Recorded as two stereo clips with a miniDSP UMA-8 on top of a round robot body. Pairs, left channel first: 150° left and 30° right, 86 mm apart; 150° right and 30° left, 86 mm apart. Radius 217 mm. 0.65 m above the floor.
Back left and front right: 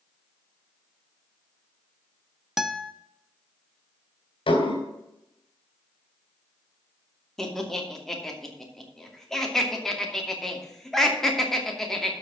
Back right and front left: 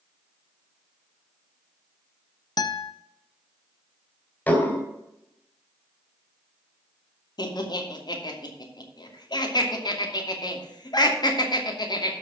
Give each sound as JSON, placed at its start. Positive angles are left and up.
{"t": 2.6, "sound": "a guitar", "azimuth_deg": -120, "distance_m": 0.9}
{"t": 4.5, "sound": "dishes clattering", "azimuth_deg": 140, "distance_m": 3.0}
{"t": 7.4, "sound": "laughter", "azimuth_deg": -125, "distance_m": 2.5}